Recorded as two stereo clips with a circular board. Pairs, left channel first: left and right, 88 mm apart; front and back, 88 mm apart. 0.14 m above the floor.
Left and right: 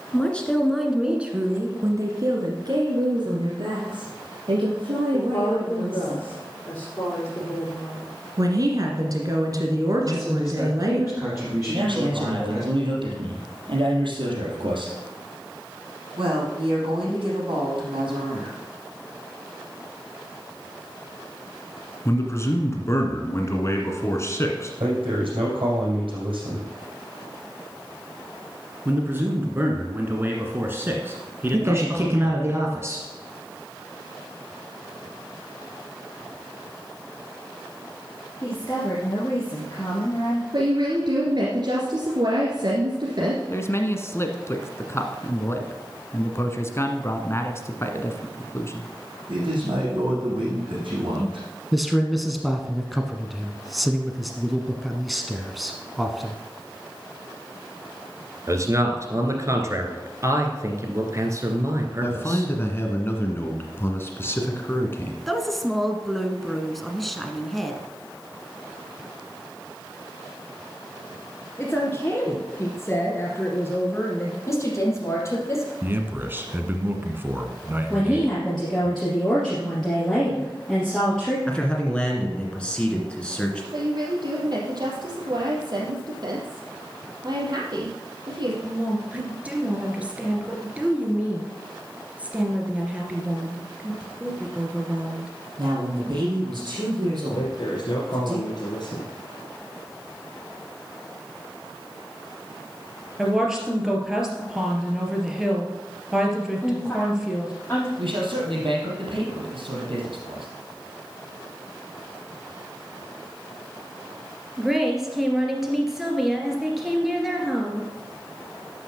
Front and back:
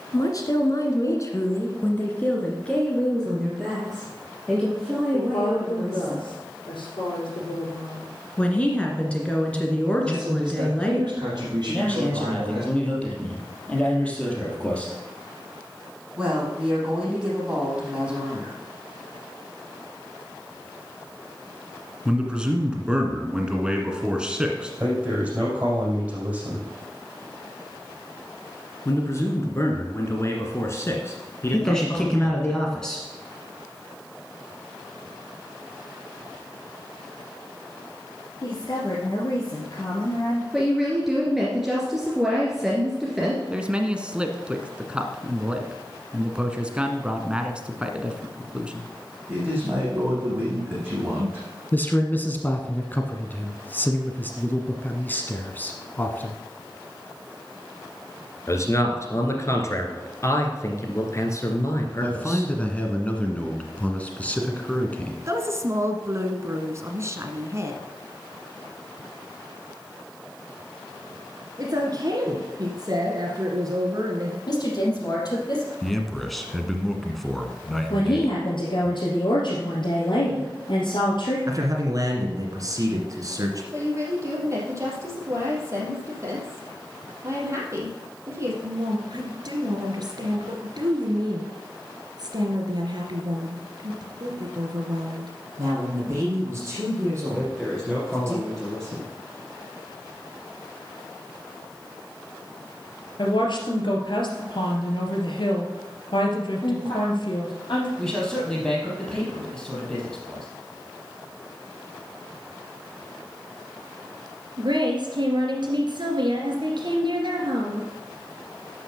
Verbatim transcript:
Much they'll mind me truly when they feel the gay wings on their backs and can fly away at once. As far as the little line. When he happened to go into the orchard one day late. Contribution. Now she answered my things, and we looked at him. And I understood her, of course. Well, we are going to give a ball to Mazarana. When the presumed Bernard went away before six. Think there is no call on me to listen. When the presumed Bernard went away before six, he did not. I think they should kick him out of the office. He discovered no reason, common or... But you really do admit the justice of what I have said in his defense? There's many a slip twixt the cup and the lip, and the poacher's gun brought matters to quite a different conclusion. It is my Lord the Wind that you want. Mister and Missus Blacken have comforted him, sitting with his little book on these stairs, often. As not, on the contrary, I think it will answer my purpose. I find that I have another note upon a specific hurricane. There was a small blue bruise on his shining head. It's uncanny, Pete said after it was over, and Mister Dinsmore took this. The Empress had been looking for him. When he happened to go into the orchard one day later and saw Trick. After having landed, they proceeded to search. But you really do admit the justice of what I have said in his defense? I am happy. If you well, I do not understand. What do you mean? Stanley, the unhappy woman, completely overwhelmed. Now, when the baby was two years old, there is no call on me to listen. I watched them go past the pond and over the hill, by the drifted cornfield. And we shall certainly bankrupt the paper with this sort of business. Grace came running to meet Sylvia as they came near their home.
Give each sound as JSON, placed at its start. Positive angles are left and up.
{"t": 0.1, "sound": "a woman speaking", "azimuth_deg": 25, "distance_m": 1.9}
{"t": 5.1, "sound": "a woman speaking", "azimuth_deg": 25, "distance_m": 6.0}
{"t": 8.4, "sound": "a woman speaking", "azimuth_deg": -70, "distance_m": 1.9}
{"t": 10.0, "sound": "a man speaking", "azimuth_deg": -145, "distance_m": 4.5}
{"t": 11.7, "sound": "a man speaking", "azimuth_deg": -75, "distance_m": 3.5}
{"t": 16.2, "sound": "a woman speaking", "azimuth_deg": -100, "distance_m": 6.5}
{"t": 22.1, "sound": "a man speaking", "azimuth_deg": 110, "distance_m": 2.0}
{"t": 24.8, "sound": "a man speaking", "azimuth_deg": -105, "distance_m": 6.5}
{"t": 28.9, "sound": "a man speaking", "azimuth_deg": -35, "distance_m": 1.5}
{"t": 31.5, "sound": "a man speaking", "azimuth_deg": -75, "distance_m": 1.5}
{"t": 38.4, "sound": "a woman speaking", "azimuth_deg": 40, "distance_m": 2.5}
{"t": 40.5, "sound": "a woman speaking", "azimuth_deg": -90, "distance_m": 2.0}
{"t": 43.5, "sound": "a man speaking", "azimuth_deg": 115, "distance_m": 1.2}
{"t": 49.3, "sound": "a man speaking", "azimuth_deg": -110, "distance_m": 6.5}
{"t": 51.7, "sound": "a man speaking", "azimuth_deg": 0, "distance_m": 1.0}
{"t": 58.5, "sound": "a man speaking", "azimuth_deg": -45, "distance_m": 2.0}
{"t": 62.0, "sound": "a man speaking", "azimuth_deg": 60, "distance_m": 1.7}
{"t": 65.3, "sound": "a woman speaking", "azimuth_deg": 175, "distance_m": 1.3}
{"t": 71.6, "sound": "a woman speaking", "azimuth_deg": 150, "distance_m": 1.8}
{"t": 74.5, "sound": "a woman speaking", "azimuth_deg": 35, "distance_m": 4.0}
{"t": 75.8, "sound": "a man speaking", "azimuth_deg": -85, "distance_m": 1.3}
{"t": 77.9, "sound": "a woman speaking", "azimuth_deg": 5, "distance_m": 3.0}
{"t": 81.5, "sound": "a man speaking", "azimuth_deg": 165, "distance_m": 2.0}
{"t": 83.7, "sound": "a woman speaking", "azimuth_deg": -125, "distance_m": 4.0}
{"t": 88.6, "sound": "a woman speaking", "azimuth_deg": -160, "distance_m": 2.5}
{"t": 95.6, "sound": "a man speaking", "azimuth_deg": -125, "distance_m": 5.5}
{"t": 97.3, "sound": "a man speaking", "azimuth_deg": 85, "distance_m": 2.5}
{"t": 103.2, "sound": "a woman speaking", "azimuth_deg": -5, "distance_m": 2.5}
{"t": 106.6, "sound": "a woman speaking", "azimuth_deg": 25, "distance_m": 6.0}
{"t": 108.0, "sound": "a man speaking", "azimuth_deg": -80, "distance_m": 4.0}
{"t": 114.6, "sound": "a woman speaking", "azimuth_deg": -175, "distance_m": 2.5}